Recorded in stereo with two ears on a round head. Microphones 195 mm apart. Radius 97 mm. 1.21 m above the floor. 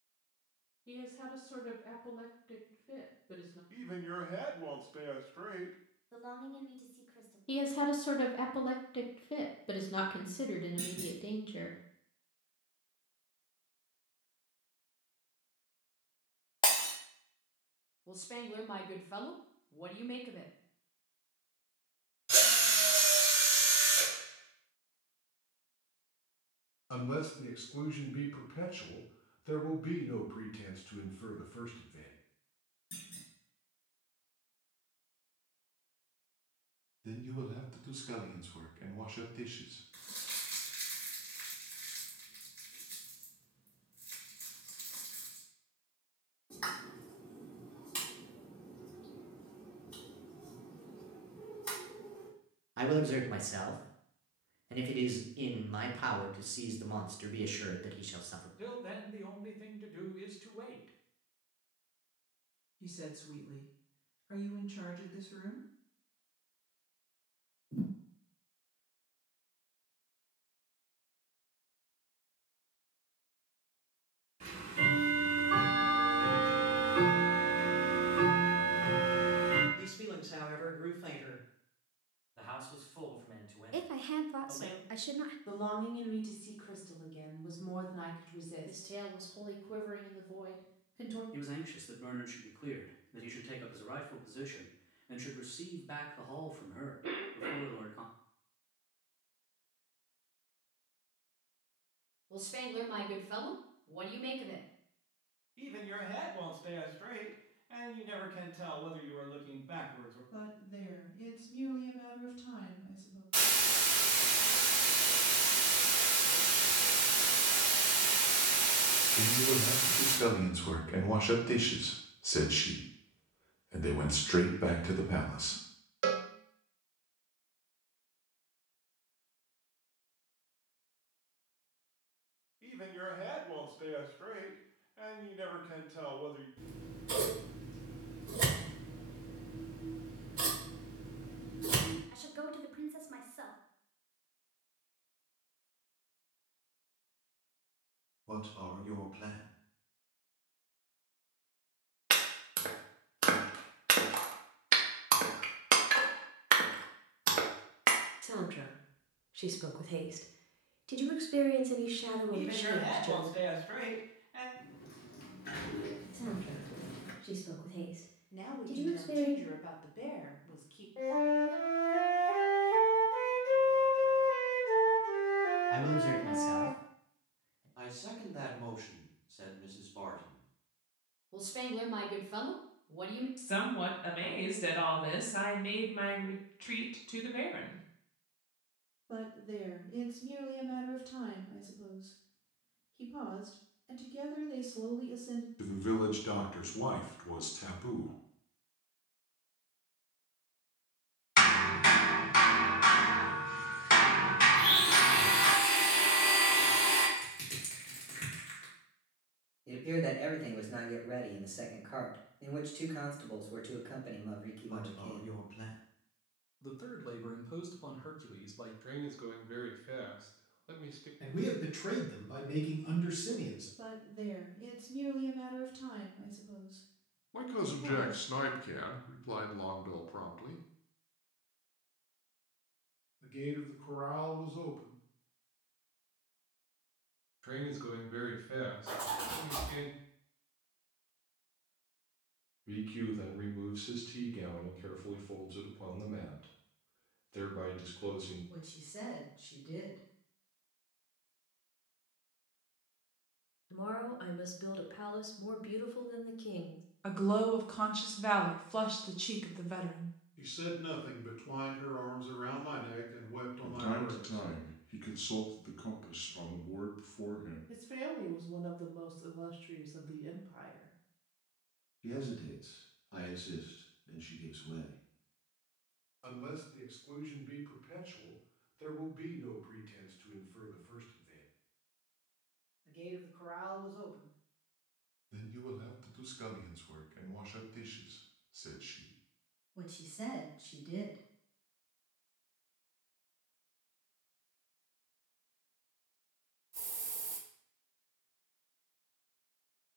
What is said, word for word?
He has had a sort of epileptic fit, but is not. Even your head won't stay straight. The longing in me to see crystal. He has had a sort of epileptic fit, but is not considered in immediate danger. Well, Spangler, my good fellow, what do you make of it? Unless the exclusion be perpetual, there will be no pretense to infer the first event. Then you will have to do Scullion's work and wash up dishes. I will exert myself, and if it is in my power to seize the monster, be assured that he shall suffer. Till then, the only thing to do is to wait. He said sweetly, "Are you in charge of this room?" These feelings, however, grew fainter. The house was full from end to end. If I had thought so, I should not. The longing in me to see Crystal again was more than I could resist. His tail was wholly quivering in the void. Contor- he was anxious that Bernard should be cleared, that he should take up his rightful position, and should receive back the hall from her before Lord Con- Well, Spangler, my good fellow, what do you make of it? Even your head won't stay straight, and you never can tell whether you are looking backwards or... But there, it's merely a matter of time, I suppose. Then you will have to do Scullion's work and wash up dishes, said she, and they went straight back to the palace. Even your head won't stay straight, and you never can tell whether you... I shall go to the princess myself. What are your plans? Sandra, she spoke with haste. Did you experience any shadow of change? Even your head won't stay straight. Sandra, she spoke with haste. Now we Did can you tell experience Ginger about the bear was keep. I will exert myself. I second that motion, said Missus Barton. Well, Spangler, my good fellow, what do you... Somewhat amazed at all this, I made my retreat to the Baron. But there, it's merely a matter of time, I suppose. He paused, and together they slowly ascended. To the village doctor's wife, 'twas taboo. It appeared that everything was not yet ready in the second cart, in which two constables were to accompany Mavriki Barbicane. What are your plans? The third labor imposed upon Hercules by... The train is going very fast. Let me stick... And we have betrayed them by making Undersinians. But there, it's merely a matter of time, I suppose. My cousin Jack Snipe can, replied Longbill promptly. The gate of the corral was open. The train is going very fast. Rikyū then removes his tea gown and carefully folds it upon the mat, thereby disclosing what she said she did. Tomorrow I must build a palace more beautiful than the king's. A glow of conscious valor flushed the cheek of the veteran. He said nothing, but twined her arms around my neck and wept on my breast. From time to time, he consulted the compass on the board before him. His family was one of the most illustrious of the empire. She hesitates. I insist. Then she gives way. Unless the exclusion be perpetual, there will be no pretense to infer the first event. The gate of the corral was open. Then you will have to do Scullion's work and wash up dishes, said she. What she said, she did.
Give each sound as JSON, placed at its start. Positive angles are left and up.
{"t": 0.9, "sound": "a woman speaking", "side_deg": 15, "distance_m": 1.0}
{"t": 3.7, "sound": "a man speaking", "side_deg": -15, "distance_m": 0.8}
{"t": 6.1, "sound": "a woman speaking", "side_deg": 0, "distance_m": 1.6}
{"t": 7.5, "sound": "a woman speaking", "side_deg": 25, "distance_m": 0.5}
{"t": 10.8, "sound": "a clunk", "side_deg": -20, "distance_m": 1.3}
{"t": 16.6, "sound": "breaking glass", "side_deg": 20, "distance_m": 0.6}
{"t": 18.1, "sound": "a woman speaking", "side_deg": 10, "distance_m": 0.5}
{"t": 22.3, "sound": "a drill", "side_deg": -30, "distance_m": 2.0}
{"t": 26.9, "sound": "a man speaking", "side_deg": 80, "distance_m": 0.7}
{"t": 32.9, "sound": "a clunk", "side_deg": 45, "distance_m": 1.2}
{"t": 37.0, "sound": "a man speaking", "side_deg": -40, "distance_m": 1.1}
{"t": 39.9, "sound": "crumpling", "side_deg": -10, "distance_m": 2.0}
{"t": 46.5, "sound": "a pop", "side_deg": 5, "distance_m": 0.9}
{"t": 52.8, "sound": "a man speaking", "side_deg": -50, "distance_m": 0.8}
{"t": 58.6, "sound": "a man speaking", "side_deg": 0, "distance_m": 1.2}
{"t": 62.8, "sound": "a woman speaking", "side_deg": 45, "distance_m": 1.5}
{"t": 67.7, "sound": "a thud", "side_deg": -25, "distance_m": 1.6}
{"t": 74.4, "sound": "ticking", "side_deg": -35, "distance_m": 1.9}
{"t": 79.7, "sound": "a man speaking", "side_deg": 0, "distance_m": 1.8}
{"t": 82.4, "sound": "a man speaking", "side_deg": -5, "distance_m": 2.0}
{"t": 83.7, "sound": "a woman speaking", "side_deg": -80, "distance_m": 0.5}
{"t": 85.5, "sound": "a woman speaking", "side_deg": 20, "distance_m": 1.1}
{"t": 88.7, "sound": "a woman speaking", "side_deg": -15, "distance_m": 0.8}
{"t": 91.3, "sound": "a man speaking", "side_deg": 15, "distance_m": 1.0}
{"t": 97.0, "sound": "a cough", "side_deg": -60, "distance_m": 1.0}
{"t": 102.3, "sound": "a woman speaking", "side_deg": -35, "distance_m": 1.4}
{"t": 105.6, "sound": "a man speaking", "side_deg": -30, "distance_m": 1.2}
{"t": 110.3, "sound": "a woman speaking", "side_deg": 35, "distance_m": 1.0}
{"t": 113.3, "sound": "a hiss", "side_deg": -25, "distance_m": 1.9}
{"t": 119.2, "sound": "a man speaking", "side_deg": 15, "distance_m": 0.9}
{"t": 126.0, "sound": "a cowbell", "side_deg": -55, "distance_m": 0.5}
{"t": 132.6, "sound": "a man speaking", "side_deg": -5, "distance_m": 1.7}
{"t": 136.6, "sound": "scissors", "side_deg": -40, "distance_m": 1.2}
{"t": 142.1, "sound": "a woman speaking", "side_deg": -50, "distance_m": 0.8}
{"t": 148.3, "sound": "a man speaking", "side_deg": -5, "distance_m": 2.0}
{"t": 152.1, "sound": "chopping", "side_deg": -40, "distance_m": 0.6}
{"t": 158.2, "sound": "a woman speaking", "side_deg": -60, "distance_m": 0.7}
{"t": 162.3, "sound": "a man speaking", "side_deg": -30, "distance_m": 2.0}
{"t": 164.6, "sound": "a sliding door", "side_deg": 45, "distance_m": 0.5}
{"t": 166.1, "sound": "a woman speaking", "side_deg": 10, "distance_m": 1.0}
{"t": 168.3, "sound": "a woman speaking", "side_deg": 35, "distance_m": 0.8}
{"t": 171.0, "sound": "a flute", "side_deg": 15, "distance_m": 1.3}
{"t": 175.7, "sound": "a man speaking", "side_deg": 0, "distance_m": 1.4}
{"t": 177.8, "sound": "a man speaking", "side_deg": -15, "distance_m": 1.3}
{"t": 181.3, "sound": "a woman speaking", "side_deg": -20, "distance_m": 1.0}
{"t": 183.4, "sound": "a woman speaking", "side_deg": 35, "distance_m": 0.9}
{"t": 189.1, "sound": "a woman speaking", "side_deg": -15, "distance_m": 1.8}
{"t": 195.6, "sound": "a man speaking", "side_deg": 75, "distance_m": 0.6}
{"t": 201.4, "sound": "hammering", "side_deg": 40, "distance_m": 1.2}
{"t": 204.5, "sound": "a blender", "side_deg": 45, "distance_m": 1.0}
{"t": 207.2, "sound": "crushing", "side_deg": 35, "distance_m": 1.1}
{"t": 209.7, "sound": "a man speaking", "side_deg": -20, "distance_m": 2.0}
{"t": 214.7, "sound": "a man speaking", "side_deg": 30, "distance_m": 0.9}
{"t": 216.6, "sound": "a man speaking", "side_deg": 15, "distance_m": 0.6}
{"t": 218.8, "sound": "a man speaking", "side_deg": -45, "distance_m": 0.8}
{"t": 221.2, "sound": "a man speaking", "side_deg": 45, "distance_m": 1.3}
{"t": 223.8, "sound": "a woman speaking", "side_deg": -25, "distance_m": 1.1}
{"t": 227.3, "sound": "a man speaking", "side_deg": 60, "distance_m": 0.5}
{"t": 233.2, "sound": "a man speaking", "side_deg": 35, "distance_m": 1.0}
{"t": 237.4, "sound": "a man speaking", "side_deg": -70, "distance_m": 1.0}
{"t": 238.9, "sound": "a zipper", "side_deg": -5, "distance_m": 2.0}
{"t": 242.7, "sound": "a man speaking", "side_deg": -10, "distance_m": 1.1}
{"t": 248.5, "sound": "a woman speaking", "side_deg": 10, "distance_m": 1.2}
{"t": 253.7, "sound": "a woman speaking", "side_deg": 75, "distance_m": 0.6}
{"t": 257.0, "sound": "a woman speaking", "side_deg": 5, "distance_m": 0.6}
{"t": 260.4, "sound": "a man speaking", "side_deg": 40, "distance_m": 0.9}
{"t": 263.6, "sound": "a man speaking", "side_deg": 65, "distance_m": 0.9}
{"t": 267.7, "sound": "a woman speaking", "side_deg": -30, "distance_m": 0.6}
{"t": 272.0, "sound": "a man speaking", "side_deg": 55, "distance_m": 1.0}
{"t": 276.2, "sound": "a man speaking", "side_deg": -5, "distance_m": 2.0}
{"t": 282.9, "sound": "a man speaking", "side_deg": -5, "distance_m": 1.8}
{"t": 285.3, "sound": "a man speaking", "side_deg": -50, "distance_m": 1.2}
{"t": 289.8, "sound": "a woman speaking", "side_deg": 0, "distance_m": 2.0}
{"t": 296.7, "sound": "a hiss", "side_deg": -15, "distance_m": 0.6}